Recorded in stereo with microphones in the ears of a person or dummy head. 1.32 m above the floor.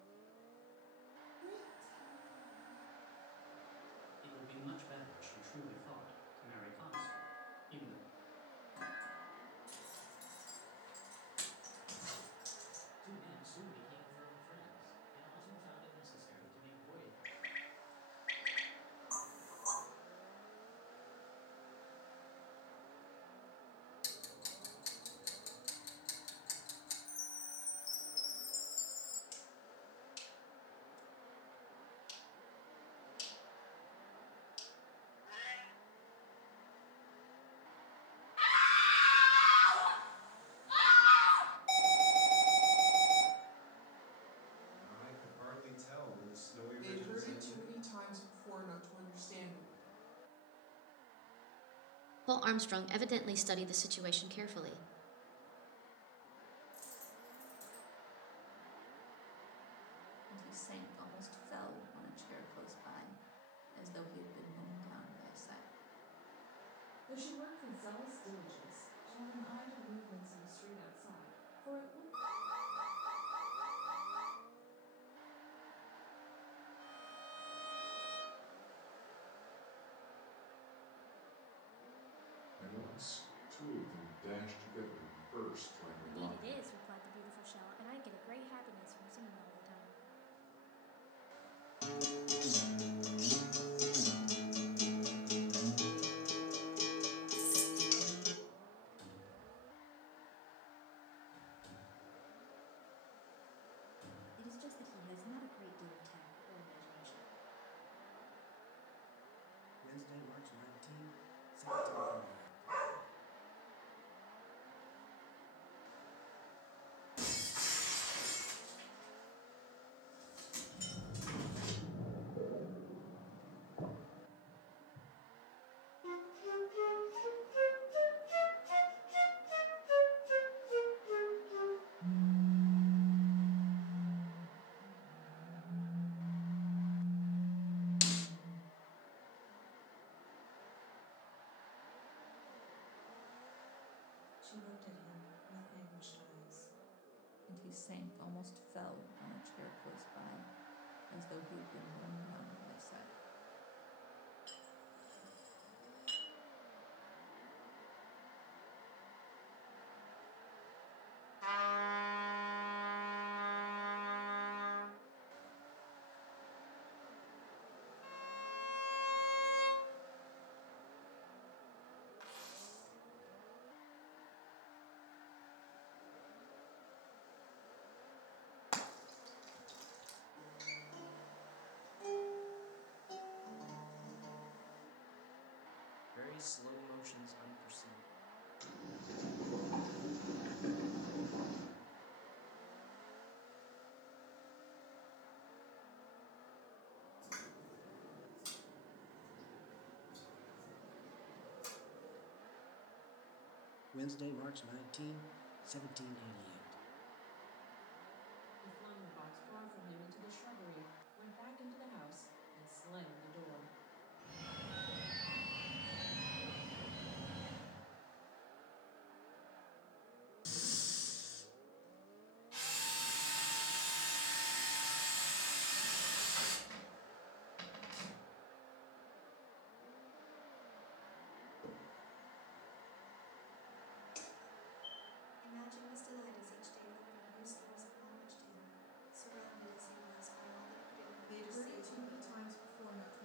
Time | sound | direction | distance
1.4 | a child speaking | 40° right (ahead or behind) | 0.9 m
4.2 | a man speaking | 25° left (ahead or behind) | 4.5 m
6.9 | a clunk | 75° left (ahead or behind) | 1.1 m
9.7 | a zipper | 20° left (ahead or behind) | 3.5 m
13.0 | a man speaking | 20° left (ahead or behind) | 5.5 m
17.2 | a bird | 80° left | 4 m
19.1 | knocking | 20° left (ahead or behind) | 3 m
24.0 | ticking | 80° left | 2.5 m
27.1 | a chime | 45° left (ahead or behind) | 0.9 m
29.3 | a finger snap | 80° left | 3 m
35.3 | a cat meowing | 40° left (ahead or behind) | 1.0 m
38.4 | a scream | 35° left (ahead or behind) | 0.9 m
41.7 | an alarm | 60° left (ahead or behind) | 4.5 m
44.7 | a man speaking | 75° left (ahead or behind) | 4.5 m
46.8 | a woman speaking | 15° left (ahead or behind) | 2 m
52.3 | a woman speaking | 60° right (ahead or behind) | 0.7 m
56.7 | a dropped coin | 15° left (ahead or behind) | 2.5 m
60.3 | a woman speaking | 80° left | 1.8 m
67.1 | a woman speaking | 20° left (ahead or behind) | 1.6 m
72.1 | an alarm | 60° left (ahead or behind) | 3.5 m
76.8 | a violin | 45° left (ahead or behind) | 3.5 m
82.6 | a man speaking | 35° left (ahead or behind) | 4 m
86.0 | a woman speaking | 55° right (ahead or behind) | 0.7 m
91.8 | a guitar | 40° left (ahead or behind) | 1.3 m
97.3 | keys jangling | 75° left (ahead or behind) | 2 m
99.0 | a cupboard door | 60° left (ahead or behind) | 3.5 m
104.4 | a woman speaking | 45° left (ahead or behind) | 2.0 m
109.8 | a man speaking | 55° left (ahead or behind) | 1.1 m
111.7 | a shout | 10° left (ahead or behind) | 1.5 m
117.2 | breaking glass | 45° left (ahead or behind) | 5 m
120.7 | a splash | 65° left (ahead or behind) | 2.5 m
126.0 | a flute | 40° left (ahead or behind) | 1.8 m
132.0 | a pop | 10° right (ahead or behind) | 1.1 m
138.0 | a snare drum | 80° left | 1.0 m
144.4 | a woman speaking | 35° left (ahead or behind) | 2.5 m
147.5 | a woman speaking | 45° left (ahead or behind) | 0.8 m
154.5 | a clink | 15° left (ahead or behind) | 5 m
161.4 | a trumpet | 65° left (ahead or behind) | 3 m
168.0 | a violin | 5° left (ahead or behind) | 3 m
172.2 | a dropped coin | 20° left (ahead or behind) | 4.5 m
178.7 | frying | 30° left (ahead or behind) | 1.4 m
180.4 | a guitar | 25° left (ahead or behind) | 1.5 m
186.2 | a man speaking | 80° left | 0.9 m
188.6 | boiling | 35° left (ahead or behind) | 4.5 m
197.2 | a pop | 40° left (ahead or behind) | 3.5 m
203.9 | a man speaking | 30° left (ahead or behind) | 0.6 m
208.6 | a woman speaking | 20° left (ahead or behind) | 1.9 m
214.2 | a phone ringing | centre (ahead or behind) | 1.8 m
220.4 | breathing | 70° left (ahead or behind) | 0.9 m
222.5 | a drill | 25° left (ahead or behind) | 5.5 m
226.7 | a cupboard door | 15° left (ahead or behind) | 3 m
231.6 | a crack | 55° left (ahead or behind) | 3.5 m
235.4 | a woman speaking | 60° left (ahead or behind) | 3.5 m
241.3 | a woman speaking | 75° left (ahead or behind) | 0.9 m